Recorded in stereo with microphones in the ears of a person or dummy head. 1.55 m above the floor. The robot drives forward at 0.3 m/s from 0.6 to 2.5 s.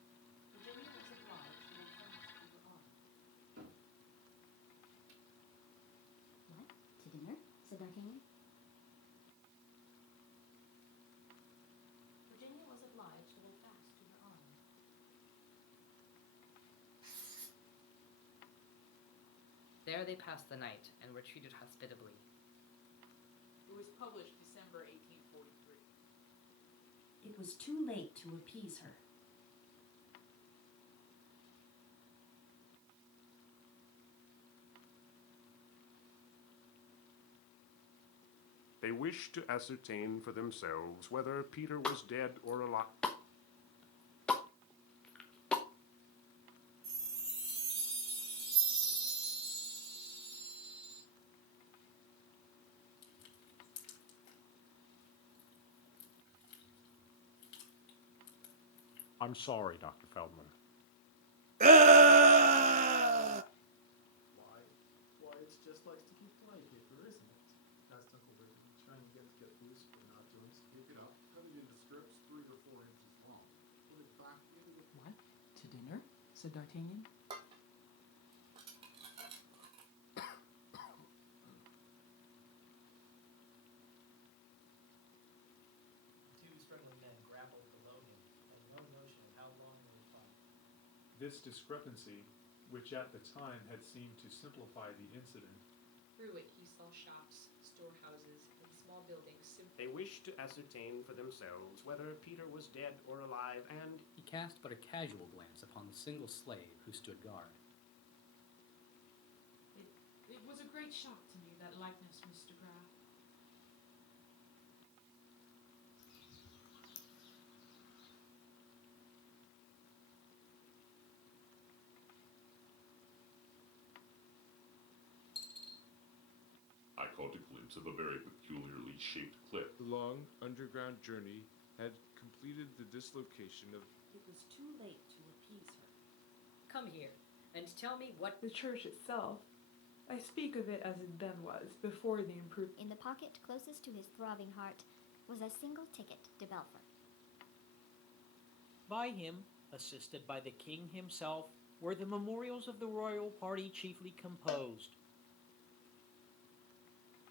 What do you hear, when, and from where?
0.5 s a woman speaking: 80° left, 3.5 m; by 3.1 s 70° left (ahead or behind), 3.5 m
3.6 s a cupboard door: 80° right, 3 m
6.5 s a woman speaking: 45° left (ahead or behind), 1.1 m
12.3 s a woman speaking: 80° left, 4 m
17.0 s writing: 25° right (ahead or behind), 2 m
19.9 s a man speaking: 60° left (ahead or behind), 1.7 m
23.7 s a woman speaking: 70° left (ahead or behind), 3 m
27.2 s a woman speaking: 5° left (ahead or behind), 2.5 m
38.8 s a man speaking: 70° left (ahead or behind), 0.9 m
41.8 s a pop: 5° left (ahead or behind), 0.9 m
46.8 s a chime: 35° right (ahead or behind), 3 m
53.0 s crushing: 70° left (ahead or behind), 4 m
59.2 s a man speaking: 25° left (ahead or behind), 0.6 m
61.6 s a shout: 45° right (ahead or behind), 0.8 m
64.3 s a man speaking: 85° left, 2.5 m
70.7 s a man speaking: 70° right (ahead or behind), 2 m
74.9 s a woman speaking: 55° left (ahead or behind), 1.1 m
77.3 s dishes clattering: 35° right (ahead or behind), 0.7 m
80.2 s a cough: 60° left (ahead or behind), 1.1 m
86.2 s a man speaking: 85° right, 3 m
91.1 s a man speaking: 30° left (ahead or behind), 2 m
96.2 s a woman speaking: 55° right (ahead or behind), 3 m
99.8 s a man speaking: 85° left, 1.7 m
104.2 s a man speaking: 25° left (ahead or behind), 1.6 m
109.8 s a woman speaking: 50° left (ahead or behind), 2 m
116.0 s a bird: 65° left (ahead or behind), 1.3 m
125.3 s a dropped coin: centre (ahead or behind), 1.9 m
127.0 s a man speaking: 40° right (ahead or behind), 1.9 m
129.8 s a man speaking: 70° left (ahead or behind), 0.6 m
134.1 s a woman speaking: 35° right (ahead or behind), 1.3 m
136.7 s a woman speaking: 60° left (ahead or behind), 2.5 m
138.4 s a woman speaking: 35° left (ahead or behind), 1.3 m
142.8 s a woman speaking: 75° left (ahead or behind), 1.0 m
148.9 s a man speaking: 5° right (ahead or behind), 0.8 m
154.5 s a cowbell: 75° left (ahead or behind), 1.4 m